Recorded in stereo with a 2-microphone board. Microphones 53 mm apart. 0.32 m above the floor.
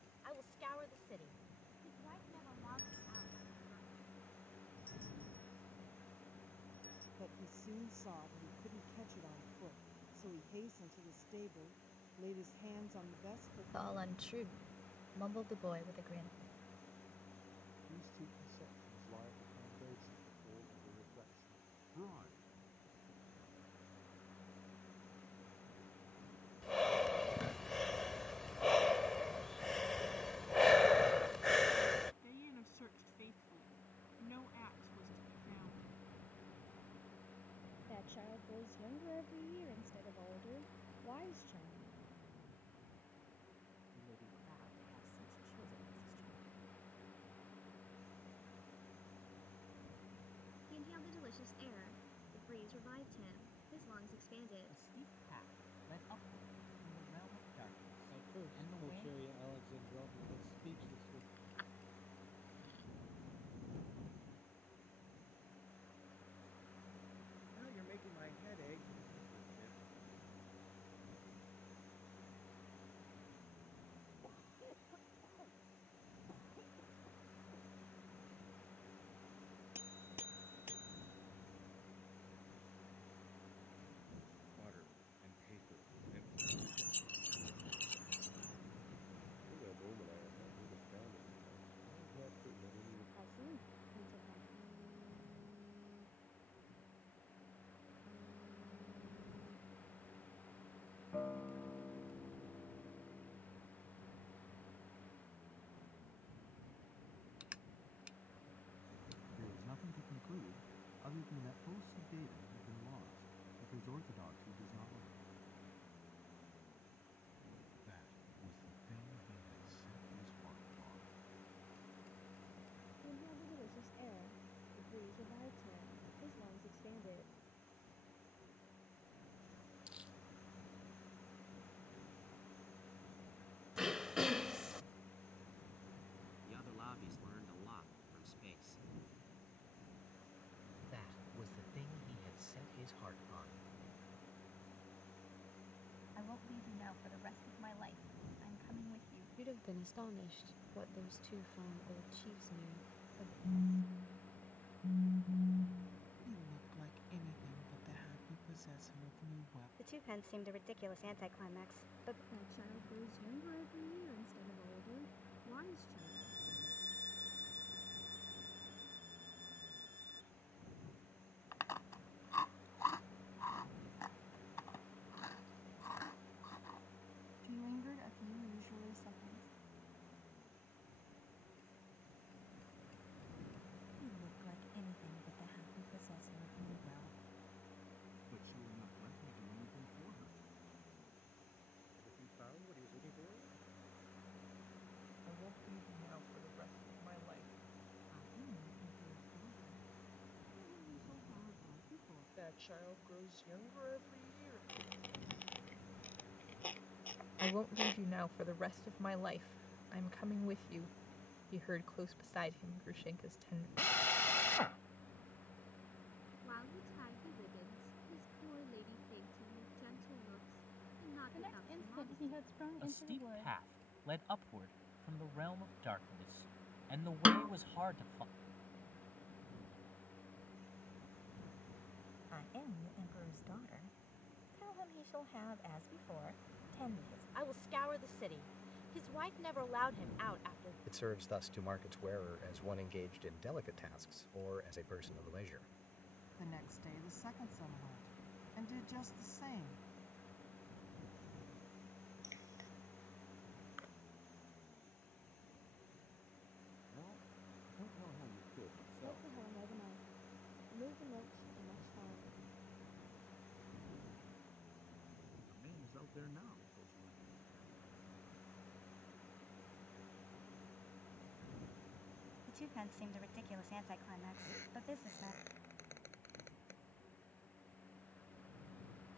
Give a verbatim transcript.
I will scour the city. His wife never marked him out as a threat. But he soon saw that he couldn't catch it on foot, so he hastened to the stable, laid his hands on the best foot. It's all untrue, mumbled the boy with a grin. These two conceptions lie at the foundation of all other reflection. Pride. Diana searched faithfully. No axe was to be found. That child grows younger every year instead of older. Wise child. You may be proud to have such children, Missus Jones. He inhaled the delicious air. The breeze revived him. His lungs expanded. A steep path led upward from the realm of darkness. At first, and the Pulcheria way... Alexandrovna was speechless with... Now you're making my head ache, whispered Pip. Butter and paper and... Look at that woman I had. That would astounded me. I was half certain that anyone... How soon? Hinted back. There was nothing to conclude other than that hosts of data have been lost because orthodoxy does not look. That was the thing he had set his heart upon. He inhaled the delicious air. The breeze revived him. His lungs expanded. The other lobbies learned a lot from space. That was the thing he had set his heart upon. I won't leave you now for the rest of my life. I'm coming with you. You'd have been astonished what those two fine old chiefs knew of it. You looked like anything but the happy possessor of new wealth. The two pence seemed a ridiculous anticlimax, but that child grows younger every year instead of older. Wise child. She lingered a few leisurely seconds. You look like anything but the happy possessor of new wealth. But she will not let me do anything for her. And if he found what he was looking for? I won't leave you now for the rest of my life. I've been the Emperor's daughter. Why were you so hard as before? That child grows younger every year. I won't leave you now for the rest of my life. I'm coming with you. He heard close beside him Grushenka's tender... While he tied the ribbons, his poor lady thanked him with gentle looks and not the without next instant modesty. He had sprung into the wood. A steep path led upward from the realm of darkness, and the way was hard to find. I am the Emperor's daughter. Tell him he shall have, as before, ten his... I will scour the city. His wife never allowed him out after... It serves thus to mark its wearer as one engaged in delicate tasks, or as a person of leisure. The next day the second son went, and did just the same. Well, I don't know how you could myself. Spoke to Helen like a knife. Removed the milks and left farm. A man is out there now, socially. The two pence seemed a ridiculous anticlimax, but businessmen...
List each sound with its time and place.
0.2 s a woman speaking: 5° left (ahead or behind); by 3.8 s 15° left (ahead or behind)
2.8 s a doorbell: 30° left (ahead or behind)
7.2 s a woman speaking: 60° right (ahead or behind)
13.7 s a woman speaking: 15° right (ahead or behind)
17.9 s a man speaking: 55° right (ahead or behind)
21.9 s a man speaking: 45° right (ahead or behind)
26.6 s breathing: 5° left (ahead or behind)
32.2 s a woman speaking: 60° left (ahead or behind)
37.9 s a woman speaking: 45° left (ahead or behind)
43.9 s a woman speaking: 10° right (ahead or behind)
50.7 s a woman speaking: 25° left (ahead or behind)
54.7 s a man speaking: 55° left (ahead or behind)
58.1 s a man speaking: centre (ahead or behind)
61.4 s keys jangling: 40° left (ahead or behind)
67.5 s a man speaking: 60° left (ahead or behind)
74.2 s a cough: 45° left (ahead or behind)
79.8 s a buzzer: 45° right (ahead or behind)
84.6 s a man speaking: 10° right (ahead or behind)
86.4 s keys jangling: 35° left (ahead or behind)
89.4 s a man speaking: 70° right (ahead or behind)
93.2 s a woman speaking: 60° right (ahead or behind)
94.5 s a phone buzzing: 55° right (ahead or behind)
101.1 s a guitar: 25° left (ahead or behind)
107.4 s crushing: 25° right (ahead or behind)
109.4 s a man speaking: 60° right (ahead or behind)
117.9 s a man speaking: 10° right (ahead or behind)
123.0 s a woman speaking: 80° left
129.9 s crumpling: 20° right (ahead or behind)
133.8 s throat clearing: 15° right (ahead or behind)
136.5 s a man speaking: centre (ahead or behind)
140.9 s a man speaking: 20° right (ahead or behind)
146.2 s a woman speaking: 40° left (ahead or behind)
149.4 s a woman speaking: 25° left (ahead or behind)
153.4 s a phone buzzing: centre (ahead or behind)
156.2 s a woman speaking: centre (ahead or behind)
159.8 s a woman speaking: 25° left (ahead or behind)
162.3 s a woman speaking: 70° left (ahead or behind)
166.0 s a violin: 45° left (ahead or behind)
171.5 s chewing: 65° left (ahead or behind)
177.4 s a woman speaking: 60° right (ahead or behind)
184.0 s a woman speaking: 40° left (ahead or behind)
188.3 s a man speaking: 55° right (ahead or behind)
192.0 s a man speaking: 35° left (ahead or behind)
195.2 s a woman speaking: 40° right (ahead or behind)
198.1 s a woman speaking: 5° left (ahead or behind)
202.4 s a woman speaking: 10° left (ahead or behind)
204.7 s a squeak: 30° left (ahead or behind)
207.4 s a woman speaking: centre (ahead or behind)
213.8 s a drill: 45° left (ahead or behind)
216.4 s a woman speaking: 65° left (ahead or behind)
221.3 s a woman speaking: 30° left (ahead or behind)
222.8 s a man speaking: 45° right (ahead or behind)
227.2 s a snare drum: 25° right (ahead or behind)
232.3 s a woman speaking: 40° left (ahead or behind)
237.3 s a woman speaking: 15° left (ahead or behind)
240.9 s a man speaking: 5° right (ahead or behind)
246.4 s a woman speaking: 65° left (ahead or behind)
252.2 s dripping: 80° right
253.8 s a splash: 50° right (ahead or behind)
256.9 s a man speaking: 70° left (ahead or behind)
259.0 s a woman speaking: 80° right
265.5 s a man speaking: 60° right (ahead or behind)
272.5 s a woman speaking: 15° right (ahead or behind)
274.3 s a squeak: 55° left (ahead or behind)